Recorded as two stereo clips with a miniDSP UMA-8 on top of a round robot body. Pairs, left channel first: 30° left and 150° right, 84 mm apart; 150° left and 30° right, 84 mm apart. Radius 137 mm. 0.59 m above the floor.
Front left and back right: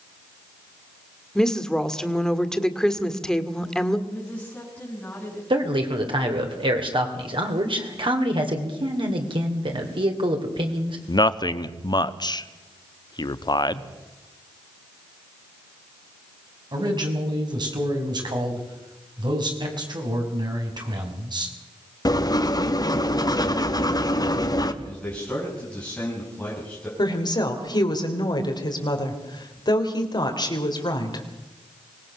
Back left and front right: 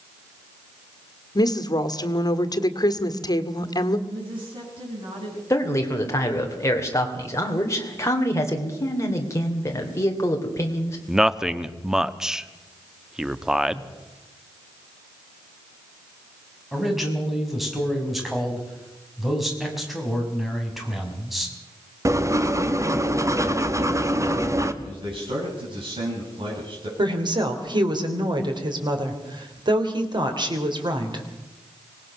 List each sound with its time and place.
1.4 s a woman speaking: 115° left, 1.7 m
4.1 s a woman speaking: 45° right, 9 m
5.5 s a man speaking: 155° right, 3 m
11.1 s a man speaking: 55° left, 1.1 m
16.7 s a man speaking: 115° right, 5 m
22.1 s writing: 15° left, 1.6 m
24.8 s a man speaking: 45° right, 7.5 m
27.0 s a woman speaking: straight ahead, 3.5 m